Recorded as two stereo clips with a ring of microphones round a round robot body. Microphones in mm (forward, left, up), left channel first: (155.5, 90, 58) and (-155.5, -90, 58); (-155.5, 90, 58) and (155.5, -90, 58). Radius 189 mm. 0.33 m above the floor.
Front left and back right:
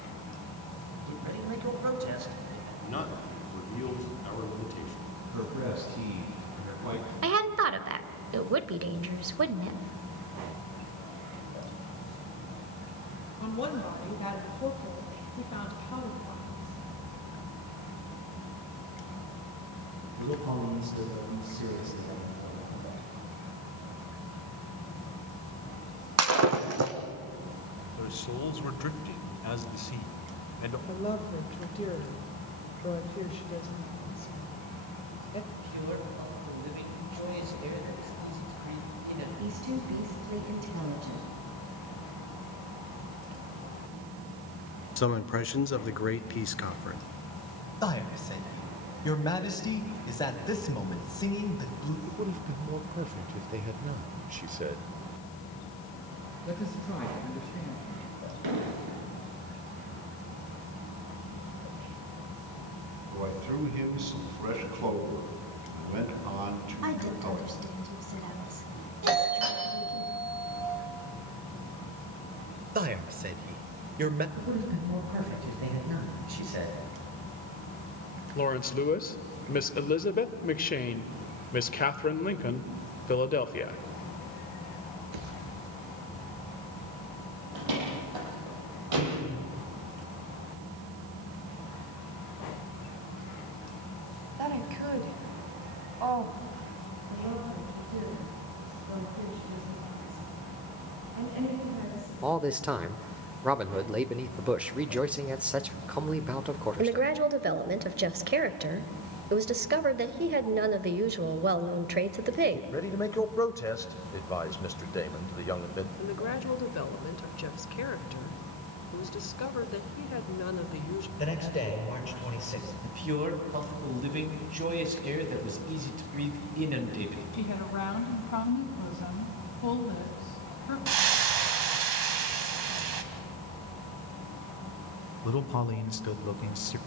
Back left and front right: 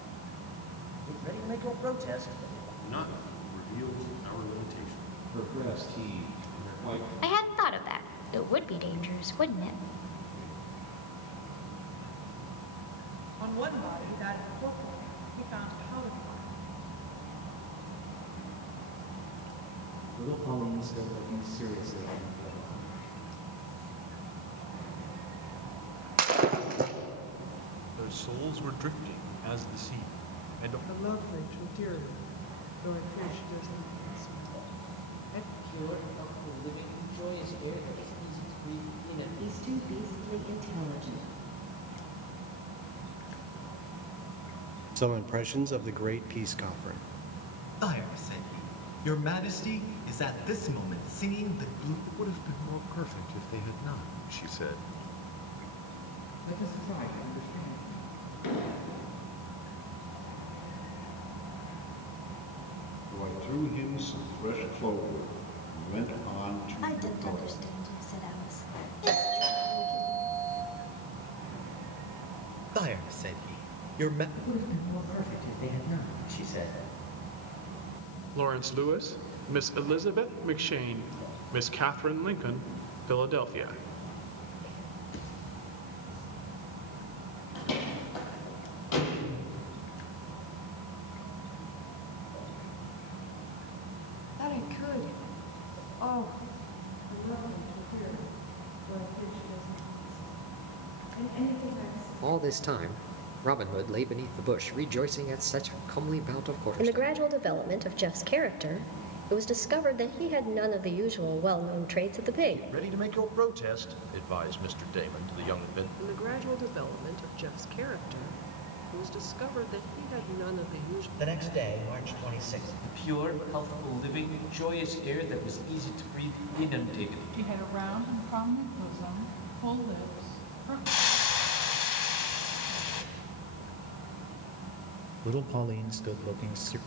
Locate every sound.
1.1 s a man speaking: 110° right, 2.5 m
2.8 s a man speaking: 100° left, 3.5 m
5.3 s a man speaking: 105° right, 4 m
7.2 s a woman speaking: 165° left, 1.5 m
13.4 s a woman speaking: 45° right, 5 m
20.2 s a man speaking: 120° right, 6 m
26.2 s breaking glass: 100° right, 3 m
28.0 s a man speaking: straight ahead, 1.8 m
30.9 s a woman speaking: 105° left, 1.6 m
35.5 s a man speaking: 130° right, 7 m
39.4 s a woman speaking: 105° right, 3 m
45.0 s a man speaking: 20° left, 1.0 m
47.8 s a man speaking: 110° left, 2.5 m
52.1 s a man speaking: 150° left, 1.2 m
56.5 s a man speaking: 120° left, 4.5 m
58.4 s an explosion: straight behind, 5 m
63.1 s a man speaking: 140° right, 4.5 m
66.8 s a woman speaking: 160° left, 3.5 m
69.1 s a doorbell: 100° right, 6.5 m
72.8 s a man speaking: 90° right, 1.4 m
74.4 s a man speaking: 170° right, 6.5 m
78.3 s a woman speaking: 25° right, 1.5 m
85.1 s a pop: 150° right, 3.5 m
87.5 s a door slam: 175° right, 9 m
94.4 s a woman speaking: 165° right, 2 m
97.1 s a woman speaking: 175° left, 5 m
102.2 s a man speaking: 65° right, 1.0 m
106.8 s a woman speaking: 90° right, 1.4 m
112.5 s a man speaking: 50° right, 1.5 m
116.0 s a woman speaking: 5° left, 1.5 m
121.2 s a man speaking: 45° right, 8 m
122.8 s a man speaking: 145° left, 3.5 m
127.3 s a woman speaking: 10° right, 2 m
130.9 s a splash: 175° right, 2 m
135.2 s a man speaking: 30° left, 1.3 m